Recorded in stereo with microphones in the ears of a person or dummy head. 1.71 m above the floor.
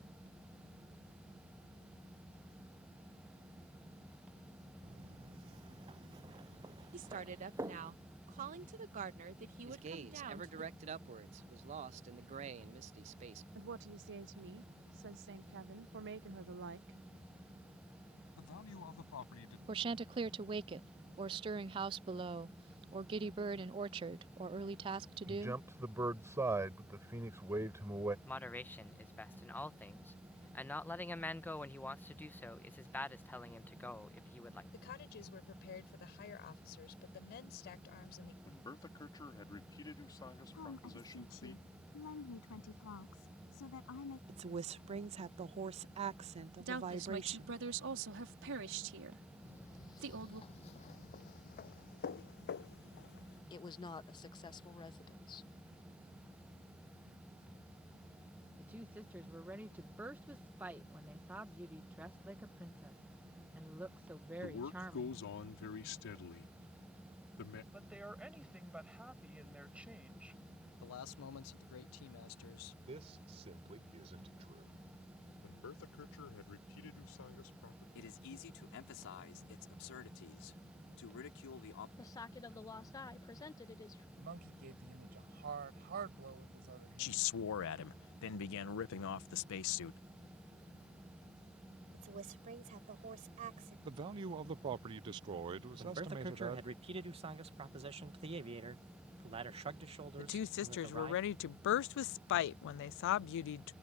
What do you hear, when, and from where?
4.8 s footsteps: 35° right (ahead or behind); by 7.9 s 20° right (ahead or behind)
6.9 s a woman speaking: 50° right (ahead or behind)
9.7 s a man speaking: 40° right (ahead or behind)
13.6 s a woman speaking: 65° right (ahead or behind)
18.4 s a man speaking: 80° left
19.7 s a woman speaking: 30° right (ahead or behind)
25.3 s a man speaking: 25° right (ahead or behind)
28.2 s a man speaking: 5° left (ahead or behind)
34.7 s a woman speaking: 55° left (ahead or behind)
38.4 s a man speaking: 15° left (ahead or behind)
40.5 s a woman speaking: 80° left
44.3 s a woman speaking: 40° right (ahead or behind)
46.6 s a woman speaking: 80° right
49.4 s footsteps: 10° left (ahead or behind); by 53.4 s 65° left (ahead or behind)
53.5 s a woman speaking: 25° left (ahead or behind)
58.6 s a woman speaking: 10° right (ahead or behind)
64.4 s a man speaking: 65° left (ahead or behind)
67.7 s a woman speaking: 15° right (ahead or behind)
70.8 s a man speaking: 80° left
72.9 s a man speaking: 35° right (ahead or behind)
75.4 s a man speaking: 85° left
78.0 s a man speaking: 70° left (ahead or behind)
82.0 s a woman speaking: 20° left (ahead or behind)
84.2 s a woman speaking: 65° right (ahead or behind)
87.0 s a man speaking: 70° left (ahead or behind)
91.9 s a woman speaking: 50° right (ahead or behind)
93.8 s a man speaking: 25° right (ahead or behind)
95.8 s a man speaking: 35° right (ahead or behind)
100.2 s a woman speaking: 65° left (ahead or behind)